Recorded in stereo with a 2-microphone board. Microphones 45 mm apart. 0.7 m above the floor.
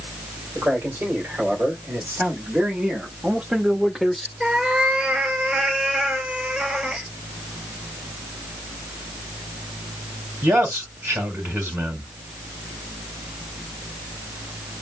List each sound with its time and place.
0.6 s a man speaking: 55° right (ahead or behind), 3 m; by 4.3 s 5° left (ahead or behind), 0.9 m
4.4 s a cat meowing: 20° right (ahead or behind), 1.4 m
10.4 s a man speaking: 65° right (ahead or behind), 3.5 m